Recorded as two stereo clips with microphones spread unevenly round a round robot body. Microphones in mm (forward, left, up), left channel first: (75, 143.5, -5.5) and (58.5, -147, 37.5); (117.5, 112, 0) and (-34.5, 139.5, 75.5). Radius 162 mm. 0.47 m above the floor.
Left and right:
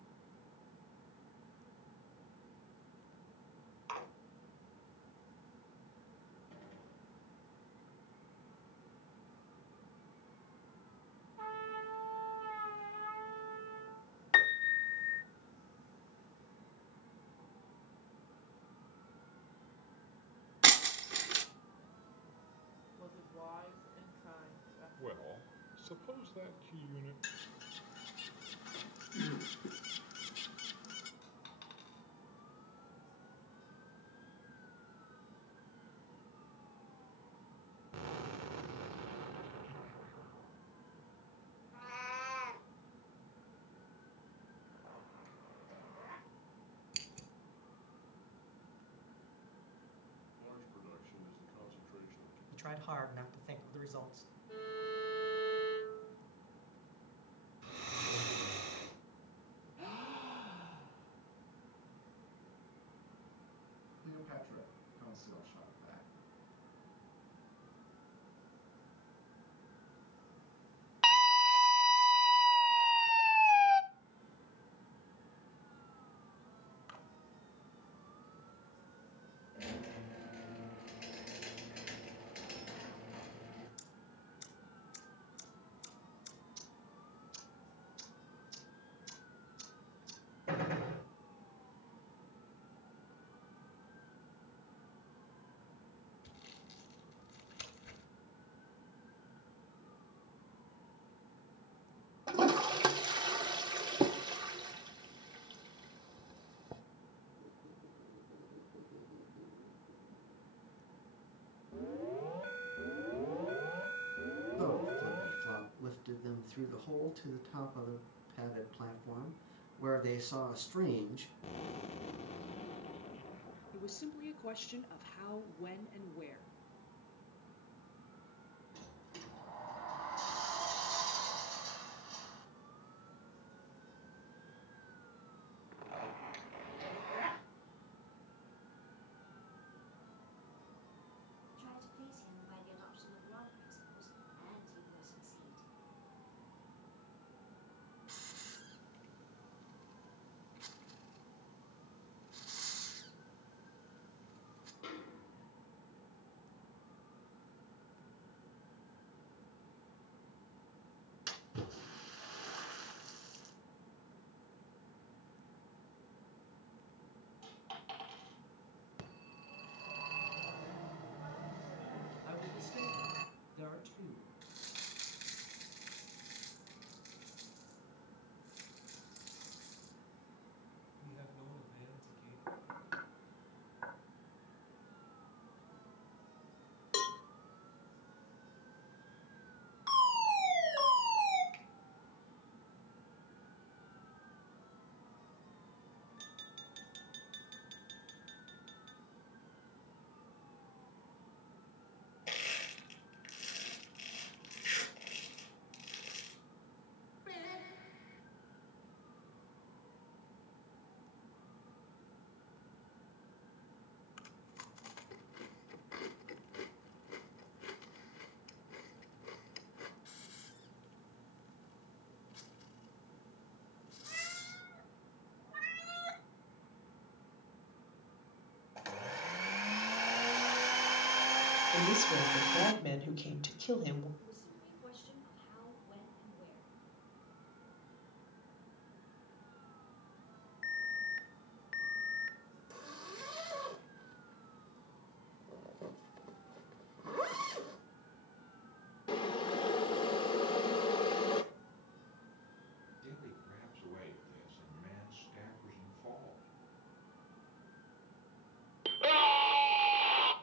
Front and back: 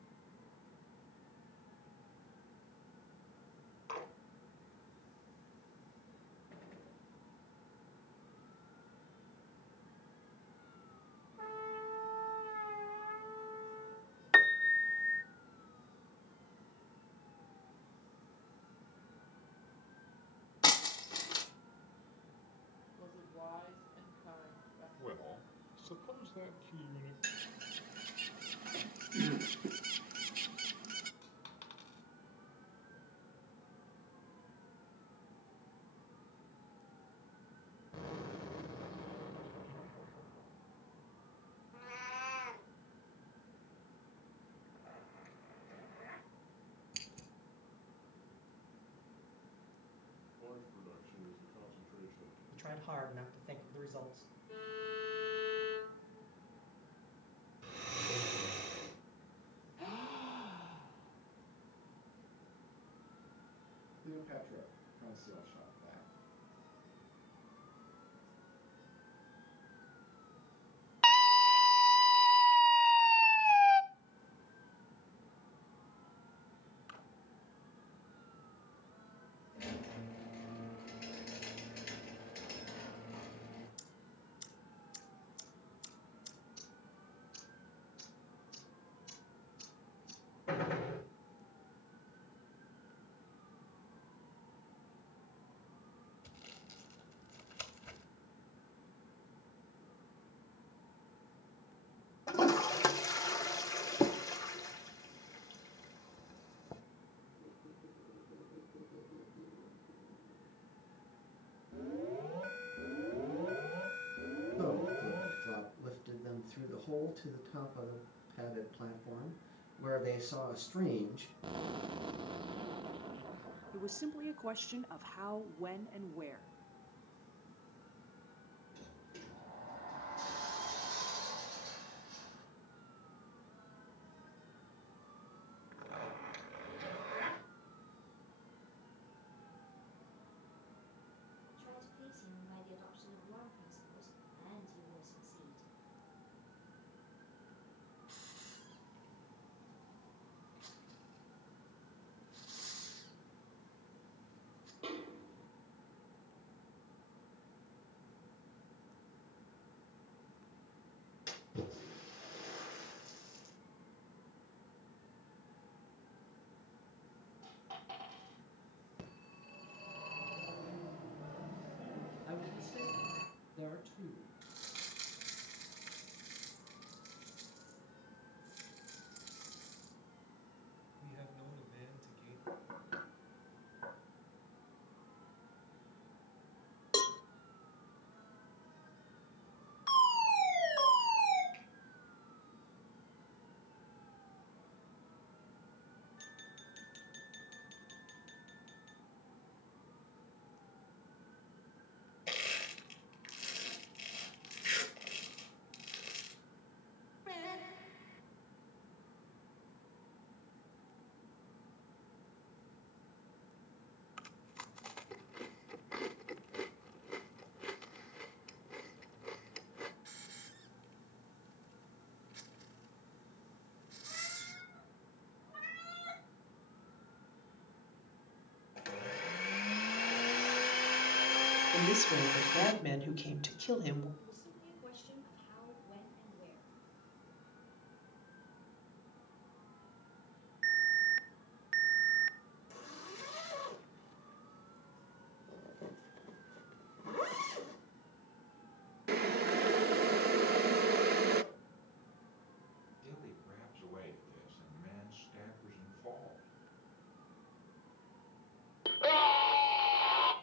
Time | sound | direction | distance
3.9 | a splash | 70° right | 3.5 m
6.5 | a gunshot | 25° right | 5.5 m
11.4 | a trumpet | 100° right | 2.5 m
14.3 | a piano | 80° left | 1.0 m
20.6 | breaking glass | 40° right | 0.8 m
23.0 | a woman speaking | 5° right | 1.9 m
25.0 | a man speaking | 25° right | 1.5 m
27.2 | a bird | 120° left | 0.6 m
31.2 | a dropped coin | 30° left | 2.5 m
37.9 | an explosion | 60° right | 1.0 m
41.7 | a cat meowing | 5° right | 2.5 m
44.6 | a zipper | 15° right | 8.5 m
46.9 | scissors | 150° right | 0.8 m
50.4 | a man speaking | 100° right | 3 m
52.5 | a man speaking | 125° right | 1.9 m
54.5 | a violin | 10° left | 6.5 m
57.6 | snoring | 150° right | 4 m
59.8 | a gasp | 25° right | 4.5 m
64.0 | a man speaking | 130° right | 4.5 m
71.0 | a scream | 5° left | 1.0 m
76.9 | a splash | straight ahead | 2.5 m
79.5 | a squeak | 5° right | 4 m
83.8 | ticking | 30° left | 3 m
86.6 | ticking | 95° right | 6 m
90.5 | a gunshot | 35° right | 7 m
96.2 | sawing | 45° left | 2 m
102.3 | a toilet flushing | 15° right | 0.8 m
107.4 | a squeak | 50° right | 3 m
111.7 | an alarm | 170° right | 3.5 m
114.6 | a man speaking | 55° right | 3.5 m
121.4 | an explosion | 85° left | 0.7 m
123.7 | a woman speaking | 70° left | 1.0 m
128.7 | a sliding door | 130° right | 1.7 m
135.7 | a zipper | 160° right | 3 m
141.6 | a woman speaking | 60° right | 5.5 m
148.1 | a hiss | 115° right | 1.4 m
154.8 | a snare drum | 100° left | 0.9 m
161.3 | a splash | 55° right | 3 m
167.4 | a dropped coin | 110° right | 4 m
169.0 | a phone ringing | 120° right | 1.6 m
172.2 | a woman speaking | 85° right | 4 m
174.4 | crumpling | 155° right | 3 m
181.0 | a man speaking | 165° right | 3 m
182.5 | knocking | 115° right | 2.5 m
186.9 | a cowbell | 50° left | 1.0 m
189.9 | a fire alarm | 15° right | 8.5 m
191.5 | a finger snap | 110° right | 3 m
196.2 | tapping | 40° right | 2.5 m
202.3 | crushing | 20° left | 4.5 m
207.3 | singing | 40° left | 2.5 m
214.2 | chewing | 60° left | 1.2 m
220.1 | a hiss | 155° left | 1.3 m
224.1 | a cat meowing | 95° right | 1.9 m
228.8 | a blender | 10° right | 1.5 m
231.7 | a woman speaking | 15° left | 2.5 m
234.2 | a woman speaking | 15° left | 6.5 m
240.6 | an alarm | 140° left | 0.7 m
242.7 | a zipper | 15° right | 1.9 m
249.1 | boiling | 145° left | 0.6 m
253.0 | a man speaking | 40° right | 5 m
258.9 | a scream | 25° right | 1.2 m